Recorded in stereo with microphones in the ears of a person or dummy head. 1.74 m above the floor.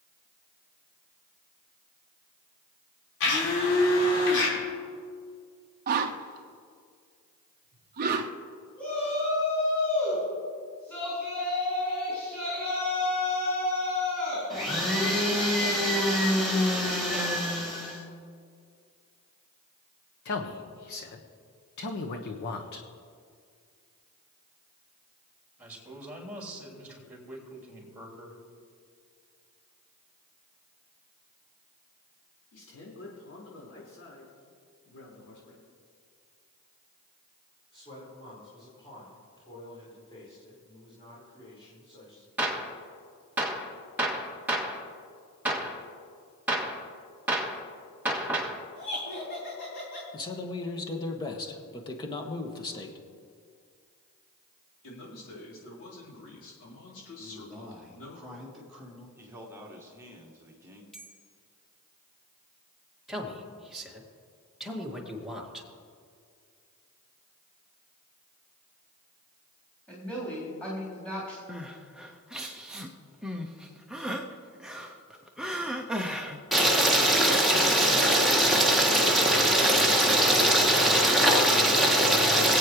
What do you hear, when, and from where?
3.2 s a blender: 70° left (ahead or behind), 4 m
5.9 s a whoosh: 45° right (ahead or behind), 0.6 m
8.8 s a shout: 10° left (ahead or behind), 5.5 m
14.5 s a blender: centre (ahead or behind), 2 m
20.2 s a man speaking: 60° left (ahead or behind), 1.3 m
25.6 s a man speaking: 10° right (ahead or behind), 3.5 m
32.5 s a man speaking: 80° left, 4.5 m
37.7 s a man speaking: 30° left (ahead or behind), 4.5 m
42.4 s a gunshot: 10° right (ahead or behind), 1.2 m
48.8 s laughter: 55° left (ahead or behind), 3.5 m
50.1 s a man speaking: 20° left (ahead or behind), 1.6 m
54.8 s a man speaking: 75° left (ahead or behind), 4 m
57.2 s a man speaking: centre (ahead or behind), 1.8 m
59.2 s a man speaking: 10° right (ahead or behind), 1.1 m
60.9 s a bell: centre (ahead or behind), 0.9 m
63.1 s a man speaking: 5° right (ahead or behind), 1.9 m
69.9 s a woman speaking: 10° left (ahead or behind), 4 m
71.5 s crying: centre (ahead or behind), 0.6 m
76.5 s boiling: 5° right (ahead or behind), 1.4 m